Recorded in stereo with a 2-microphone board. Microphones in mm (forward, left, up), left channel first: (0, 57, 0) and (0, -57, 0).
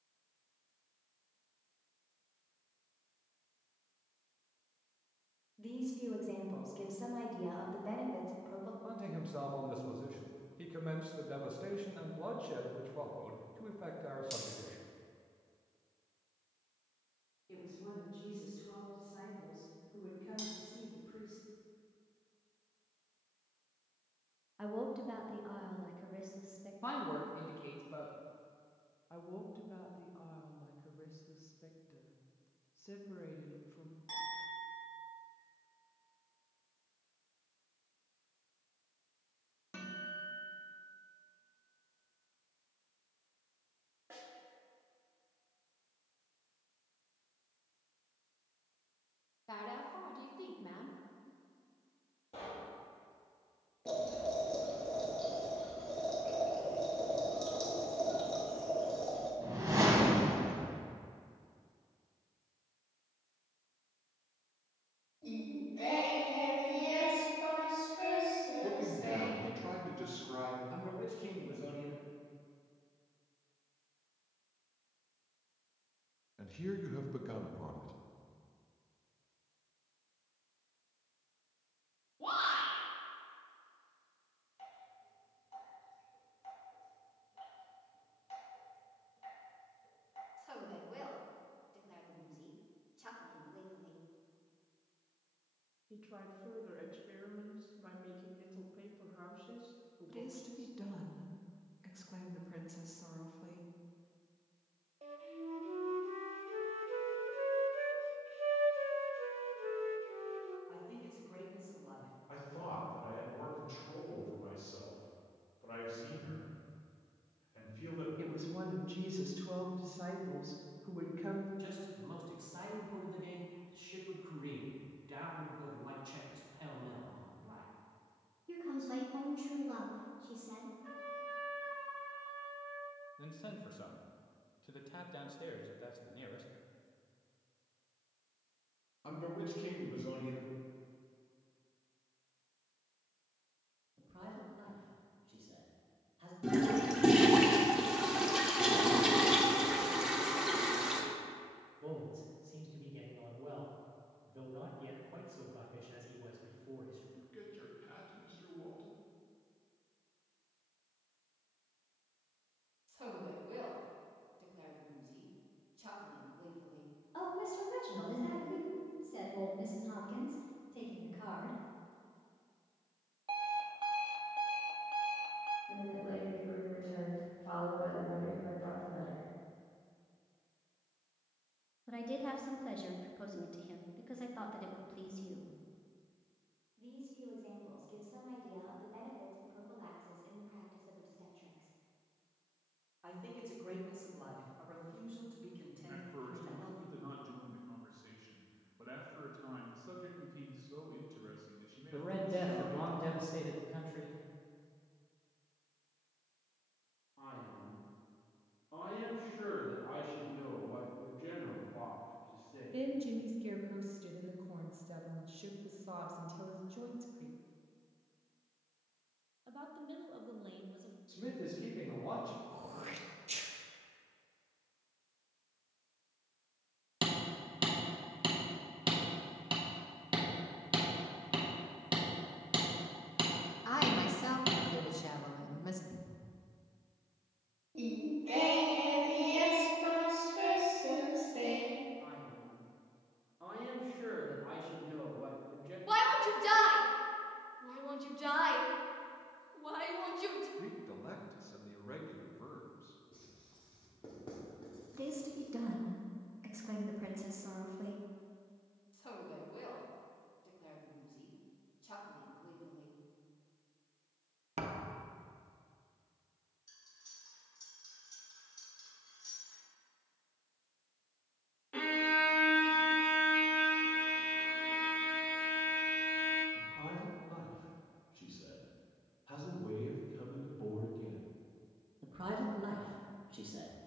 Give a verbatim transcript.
These few examples give some idea of the benefits of planting himself on this position. He commenced the devastation and bloodshed which followed to effect our subjugation. It was one of Jesus' twelve disciples who had come to see the priest. I walked about the aisle like a restless spectre. Fine work indicates both. I walked about the aisle like a restless spectre, separated from About how far do you think, ma'am? Looking down, he tried to describe. Under which king, Lasonia? And here you have begun upon it. Why? So they will, declared the woozy, chuckling gleefully. He tried further experiments by making little paper houses. What is to be done? Exclaimed the princess sorrowfully. I think it's the greatness of love. I thought that I had more control over myself, but I have seen her, and feel that it was one of Jesus' twelve disciples who would come. Just the most exciting part of the day, the ship would careen. Down would go the white checkers pell-mell upon the black. Here comes my own true love, she said. Then send for some. To the tap downstairs, if that's the nearest. Under which king, Lasonia? The private life, she said, has... Bones seems to be getting on well, though not yet quite so buffish as he was before his... You get your hat, Mister Walton? So they will, declared the woozy, chuckling gleefully. Oh, Mister Reginald, is that you? Said old Missus Hopkins, taking the card. A minute later the groom returned, followed by the brother who had brought the letter. But I did have some pleasure in proposing it to him, because I thought that it would please you. These few examples give some idea of the benefits of prophylaxis in the practice of obstetrics. I think it's a greatness of life, a refusal to be content. At first, Elizabeth did not join the conversation, but after a time, the subject became so interesting that she made the a Red Death had long devastated the country. I am. I am sure that I should know what the general ought to say. Then Jimmy Scarecrow stood in the corn stubble and shook with sobs until his joints creaked. About the middle of the lane was a... Smith is keeping a watch. I myself can clear the javelin. Must... I am. I am sure that I should know what the gen- Why won't you die? Why won't you die? Why won't you... Read delectus and the irregular verbs. What is to be done? Exclaimed the princess sorrowfully. So they will, declared the woozy, chuckling gleefully. Private life, she said, has a way of coming aboard again. The private life, she said,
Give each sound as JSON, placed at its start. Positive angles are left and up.
{"t": 5.6, "sound": "a woman speaking", "side_deg": 0, "distance_m": 1.2}
{"t": 8.8, "sound": "a man speaking", "side_deg": -10, "distance_m": 0.7}
{"t": 14.3, "sound": "a dropped coin", "side_deg": 5, "distance_m": 1.6}
{"t": 17.5, "sound": "a woman speaking", "side_deg": 40, "distance_m": 1.8}
{"t": 20.4, "sound": "cutlery clinking", "side_deg": 80, "distance_m": 1.6}
{"t": 24.6, "sound": "a woman speaking", "side_deg": -10, "distance_m": 0.8}
{"t": 26.8, "sound": "a woman speaking", "side_deg": 20, "distance_m": 0.7}
{"t": 29.1, "sound": "a woman speaking", "side_deg": 20, "distance_m": 0.7}
{"t": 34.1, "sound": "a clink", "side_deg": 40, "distance_m": 1.8}
{"t": 39.7, "sound": "a guitar", "side_deg": 20, "distance_m": 1.0}
{"t": 44.1, "sound": "a snare drum", "side_deg": -20, "distance_m": 1.8}
{"t": 49.5, "sound": "a woman speaking", "side_deg": 40, "distance_m": 0.8}
{"t": 52.3, "sound": "knocking", "side_deg": 65, "distance_m": 1.6}
{"t": 53.9, "sound": "boiling", "side_deg": 5, "distance_m": 1.1}
{"t": 59.4, "sound": "a whoosh", "side_deg": -30, "distance_m": 0.8}
{"t": 65.2, "sound": "singing", "side_deg": 45, "distance_m": 1.5}
{"t": 68.6, "sound": "a man speaking", "side_deg": -25, "distance_m": 1.0}
{"t": 70.7, "sound": "a man speaking", "side_deg": 25, "distance_m": 2.5}
{"t": 76.4, "sound": "a man speaking", "side_deg": 5, "distance_m": 0.6}
{"t": 82.2, "sound": "a shout", "side_deg": 50, "distance_m": 1.7}
{"t": 84.6, "sound": "dripping", "side_deg": 80, "distance_m": 2.0}
{"t": 90.4, "sound": "a woman speaking", "side_deg": -5, "distance_m": 1.7}
{"t": 95.9, "sound": "a woman speaking", "side_deg": -10, "distance_m": 0.9}
{"t": 100.1, "sound": "a woman speaking", "side_deg": 0, "distance_m": 0.8}
{"t": 105.0, "sound": "a flute", "side_deg": -75, "distance_m": 0.5}
{"t": 110.7, "sound": "a man speaking", "side_deg": -25, "distance_m": 2.0}
{"t": 112.3, "sound": "a man speaking", "side_deg": 80, "distance_m": 2.5}
{"t": 118.2, "sound": "a woman speaking", "side_deg": -20, "distance_m": 1.0}
{"t": 121.6, "sound": "a man speaking", "side_deg": -45, "distance_m": 1.5}
{"t": 128.5, "sound": "a woman speaking", "side_deg": -40, "distance_m": 1.2}
{"t": 130.8, "sound": "a trumpet", "side_deg": 5, "distance_m": 2.5}
{"t": 133.2, "sound": "a man speaking", "side_deg": 40, "distance_m": 0.6}
{"t": 139.0, "sound": "a man speaking", "side_deg": 50, "distance_m": 1.2}
{"t": 144.0, "sound": "a man speaking", "side_deg": -55, "distance_m": 1.4}
{"t": 146.4, "sound": "a toilet flushing", "side_deg": -5, "distance_m": 0.7}
{"t": 151.8, "sound": "a man speaking", "side_deg": -45, "distance_m": 1.3}
{"t": 157.1, "sound": "a man speaking", "side_deg": 15, "distance_m": 0.9}
{"t": 162.9, "sound": "a woman speaking", "side_deg": -55, "distance_m": 1.5}
{"t": 167.1, "sound": "a woman speaking", "side_deg": 50, "distance_m": 2.0}
{"t": 173.3, "sound": "an alarm clock", "side_deg": -50, "distance_m": 0.5}
{"t": 175.7, "sound": "a woman speaking", "side_deg": 60, "distance_m": 2.5}
{"t": 181.9, "sound": "a woman speaking", "side_deg": 10, "distance_m": 0.8}
{"t": 186.8, "sound": "a woman speaking", "side_deg": -60, "distance_m": 1.3}
{"t": 193.0, "sound": "a man speaking", "side_deg": -15, "distance_m": 1.7}
{"t": 195.9, "sound": "a man speaking", "side_deg": -30, "distance_m": 1.0}
{"t": 201.9, "sound": "a man speaking", "side_deg": 15, "distance_m": 0.7}
{"t": 207.2, "sound": "a man speaking", "side_deg": 60, "distance_m": 1.9}
{"t": 212.7, "sound": "a woman speaking", "side_deg": -60, "distance_m": 0.7}
{"t": 219.5, "sound": "a woman speaking", "side_deg": -50, "distance_m": 0.6}
{"t": 221.1, "sound": "a man speaking", "side_deg": 40, "distance_m": 1.7}
{"t": 222.5, "sound": "throat clearing", "side_deg": -75, "distance_m": 0.6}
{"t": 227.0, "sound": "hammering", "side_deg": -45, "distance_m": 0.8}
{"t": 233.7, "sound": "a woman speaking", "side_deg": 35, "distance_m": 0.6}
{"t": 235.9, "sound": "a cupboard door", "side_deg": 0, "distance_m": 0.8}
{"t": 237.8, "sound": "singing", "side_deg": -70, "distance_m": 0.8}
{"t": 242.0, "sound": "a man speaking", "side_deg": -5, "distance_m": 2.0}
{"t": 245.9, "sound": "a shout", "side_deg": 0, "distance_m": 1.0}
{"t": 250.6, "sound": "a man speaking", "side_deg": 25, "distance_m": 0.7}
{"t": 253.1, "sound": "writing", "side_deg": 45, "distance_m": 1.1}
{"t": 254.9, "sound": "a woman speaking", "side_deg": -25, "distance_m": 0.9}
{"t": 258.9, "sound": "a woman speaking", "side_deg": 50, "distance_m": 1.2}
{"t": 264.6, "sound": "a thud", "side_deg": -80, "distance_m": 0.7}
{"t": 266.7, "sound": "cutlery clinking", "side_deg": 40, "distance_m": 1.5}
{"t": 271.7, "sound": "a violin", "side_deg": 15, "distance_m": 0.6}
{"t": 276.6, "sound": "a man speaking", "side_deg": 50, "distance_m": 1.4}
{"t": 282.0, "sound": "a man speaking", "side_deg": -50, "distance_m": 0.9}